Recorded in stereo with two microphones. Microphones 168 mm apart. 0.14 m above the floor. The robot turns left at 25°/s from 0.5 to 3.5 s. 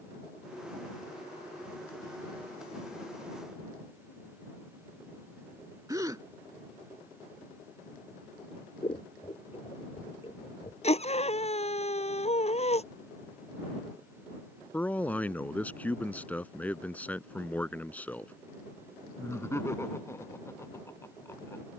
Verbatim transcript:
For all I know, this Cuban stuff may have been sent from Morgan himself.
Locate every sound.
5.9 s a gasp: 20° right (ahead or behind)
8.8 s scissors: 30° left (ahead or behind)
10.8 s a scream: 40° left (ahead or behind)
14.7 s a man speaking: 10° left (ahead or behind)
19.2 s laughter: 15° left (ahead or behind)